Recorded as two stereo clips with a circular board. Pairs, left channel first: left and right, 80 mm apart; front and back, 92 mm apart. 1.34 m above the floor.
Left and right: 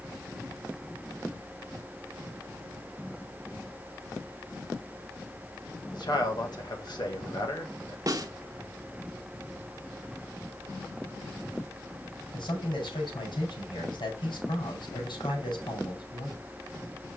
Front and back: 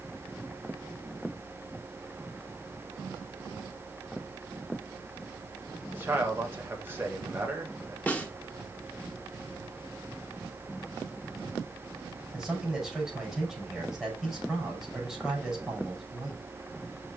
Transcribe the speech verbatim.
The child ought to have a say in the matter. Something that strikes my attention here is that these frogs are described as almost white.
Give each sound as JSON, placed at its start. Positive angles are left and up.
{"t": 5.9, "sound": "a man speaking", "azimuth_deg": 115, "distance_m": 2.0}
{"t": 8.1, "sound": "a snare drum", "azimuth_deg": -70, "distance_m": 1.2}
{"t": 12.3, "sound": "a man speaking", "azimuth_deg": 95, "distance_m": 5.0}